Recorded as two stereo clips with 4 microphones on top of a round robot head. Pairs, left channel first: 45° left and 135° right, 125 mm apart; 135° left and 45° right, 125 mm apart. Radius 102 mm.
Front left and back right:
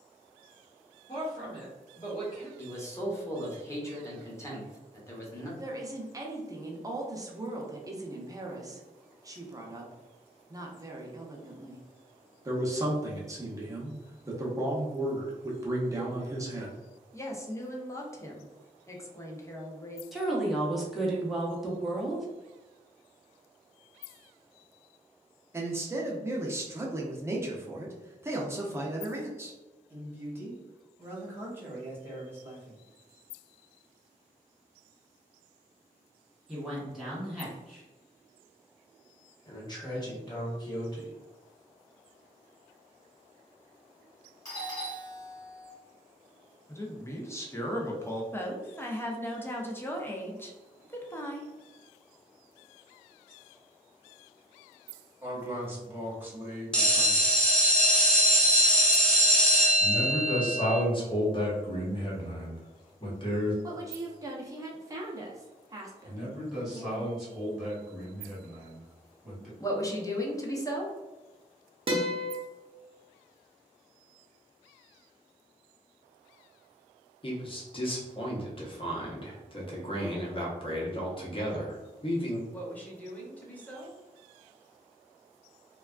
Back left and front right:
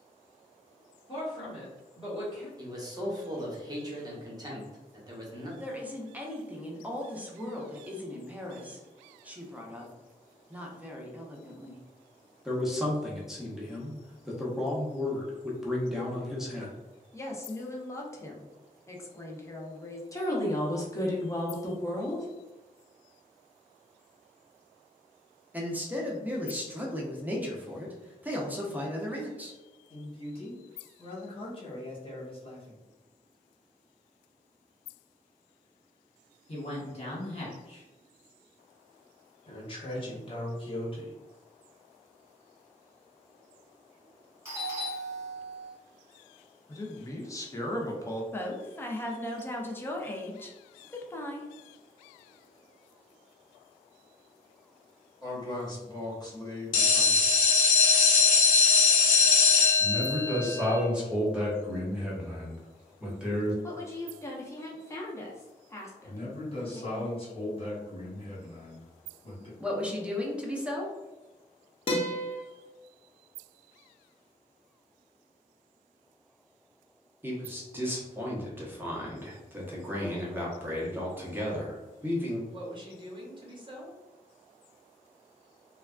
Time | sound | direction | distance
1.1 | a woman speaking | 90° left | 1.6 m
2.6 | a man speaking | 10° right | 1.1 m
5.6 | a woman speaking | 110° right | 0.7 m
12.4 | a man speaking | 125° right | 0.8 m
17.1 | a woman speaking | 90° left | 0.7 m
20.1 | a woman speaking | 135° left | 0.9 m
25.5 | a man speaking | 100° right | 0.6 m
29.9 | a man speaking | 160° left | 1.2 m
36.5 | a man speaking | 135° left | 1.8 m
39.5 | a man speaking | 95° left | 1.2 m
44.5 | a doorbell | 5° left | 2.0 m
46.7 | a man speaking | 95° left | 0.7 m
48.3 | a woman speaking | 90° left | 0.6 m
55.2 | a man speaking | 165° left | 1.3 m
56.7 | a bell | 130° left | 0.7 m
59.8 | a man speaking | 35° left | 1.3 m
63.6 | a woman speaking | 175° right | 0.7 m
66.0 | a man speaking | 140° left | 1.8 m
69.6 | a woman speaking | 25° left | 0.7 m
71.9 | a guitar | straight behind | 0.7 m
77.2 | a man speaking | 25° left | 0.8 m
82.5 | a woman speaking | 25° right | 1.0 m